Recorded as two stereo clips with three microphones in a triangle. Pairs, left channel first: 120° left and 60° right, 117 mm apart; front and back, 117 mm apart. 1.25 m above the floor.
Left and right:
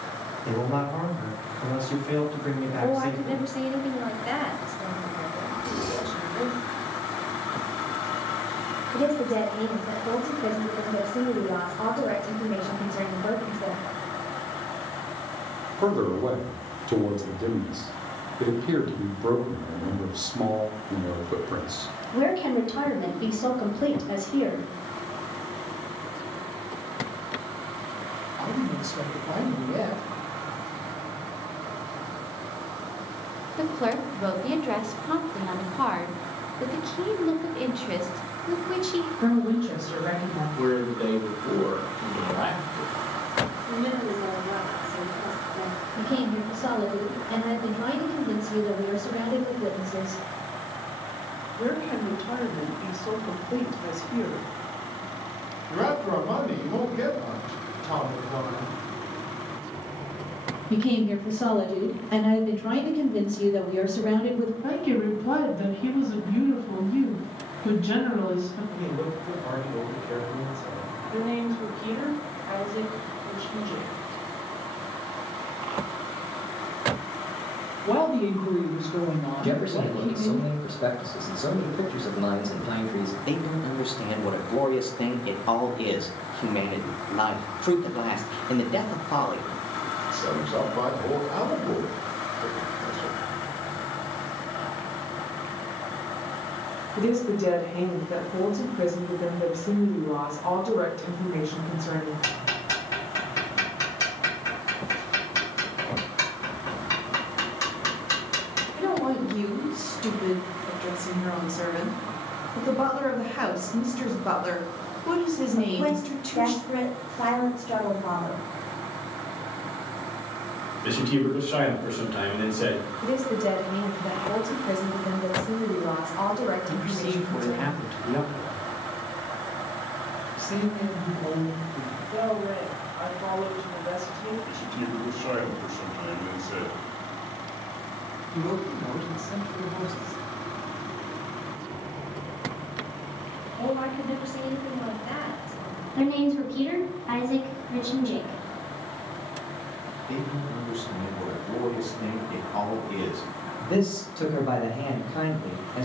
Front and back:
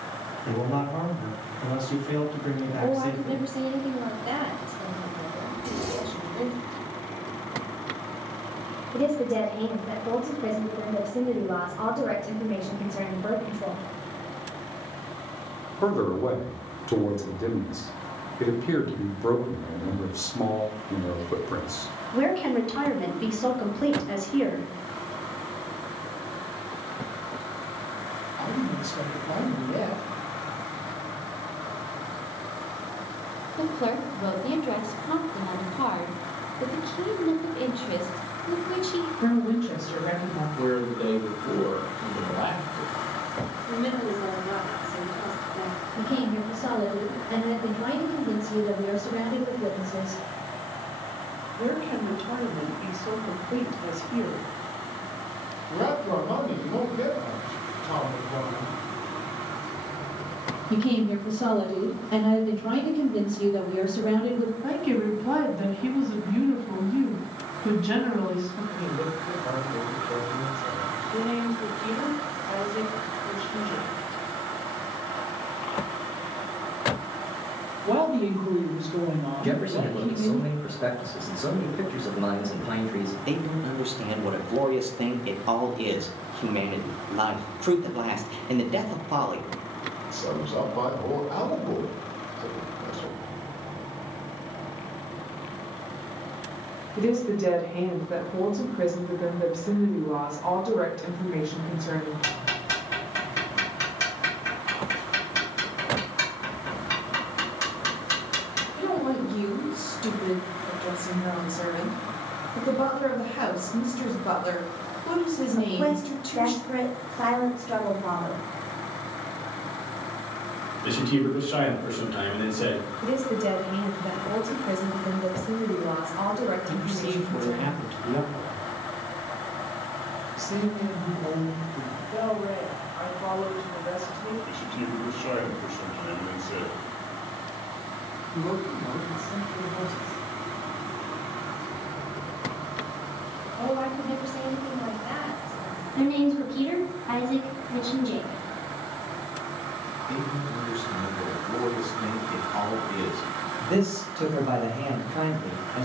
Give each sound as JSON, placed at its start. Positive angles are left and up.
{"t": 0.5, "sound": "a man speaking", "azimuth_deg": 45, "distance_m": 1.6}
{"t": 2.8, "sound": "a woman speaking", "azimuth_deg": -155, "distance_m": 0.8}
{"t": 5.5, "sound": "a zipper", "azimuth_deg": 160, "distance_m": 0.9}
{"t": 8.9, "sound": "a woman speaking", "azimuth_deg": 90, "distance_m": 0.8}
{"t": 15.8, "sound": "a man speaking", "azimuth_deg": -50, "distance_m": 0.6}
{"t": 22.1, "sound": "a woman speaking", "azimuth_deg": 80, "distance_m": 0.9}
{"t": 28.4, "sound": "a man speaking", "azimuth_deg": 5, "distance_m": 0.9}
{"t": 33.6, "sound": "a woman speaking", "azimuth_deg": 25, "distance_m": 0.6}
{"t": 39.2, "sound": "a woman speaking", "azimuth_deg": 10, "distance_m": 0.9}
{"t": 40.6, "sound": "a man speaking", "azimuth_deg": 35, "distance_m": 1.2}
{"t": 43.7, "sound": "a woman speaking", "azimuth_deg": -40, "distance_m": 0.7}
{"t": 46.0, "sound": "a woman speaking", "azimuth_deg": 60, "distance_m": 1.7}
{"t": 51.5, "sound": "a woman speaking", "azimuth_deg": 180, "distance_m": 0.8}
{"t": 55.7, "sound": "a man speaking", "azimuth_deg": 30, "distance_m": 1.2}
{"t": 60.7, "sound": "a woman speaking", "azimuth_deg": 45, "distance_m": 1.4}
{"t": 64.6, "sound": "a woman speaking", "azimuth_deg": 90, "distance_m": 2.0}
{"t": 68.7, "sound": "a man speaking", "azimuth_deg": 20, "distance_m": 1.5}
{"t": 71.1, "sound": "a woman speaking", "azimuth_deg": -5, "distance_m": 1.3}
{"t": 77.8, "sound": "a woman speaking", "azimuth_deg": 155, "distance_m": 0.7}
{"t": 79.4, "sound": "a man speaking", "azimuth_deg": 75, "distance_m": 0.7}
{"t": 83.3, "sound": "a man speaking", "azimuth_deg": 155, "distance_m": 0.6}
{"t": 90.1, "sound": "a man speaking", "azimuth_deg": 20, "distance_m": 1.5}
{"t": 97.0, "sound": "a woman speaking", "azimuth_deg": 100, "distance_m": 1.6}
{"t": 102.2, "sound": "ticking", "azimuth_deg": 60, "distance_m": 1.7}
{"t": 108.8, "sound": "a woman speaking", "azimuth_deg": 40, "distance_m": 1.0}
{"t": 115.5, "sound": "a woman speaking", "azimuth_deg": 105, "distance_m": 1.1}
{"t": 120.8, "sound": "a man speaking", "azimuth_deg": 40, "distance_m": 1.8}
{"t": 123.0, "sound": "a woman speaking", "azimuth_deg": 170, "distance_m": 1.0}
{"t": 126.7, "sound": "a man speaking", "azimuth_deg": -160, "distance_m": 0.8}
{"t": 130.4, "sound": "a man speaking", "azimuth_deg": 180, "distance_m": 0.6}
{"t": 132.0, "sound": "a woman speaking", "azimuth_deg": -45, "distance_m": 1.1}
{"t": 134.5, "sound": "a man speaking", "azimuth_deg": -5, "distance_m": 1.1}
{"t": 138.3, "sound": "a man speaking", "azimuth_deg": 35, "distance_m": 2.0}
{"t": 143.6, "sound": "a woman speaking", "azimuth_deg": 90, "distance_m": 2.0}
{"t": 146.0, "sound": "a woman speaking", "azimuth_deg": 55, "distance_m": 2.0}
{"t": 150.1, "sound": "a man speaking", "azimuth_deg": 105, "distance_m": 1.6}
{"t": 153.6, "sound": "a man speaking", "azimuth_deg": 160, "distance_m": 1.0}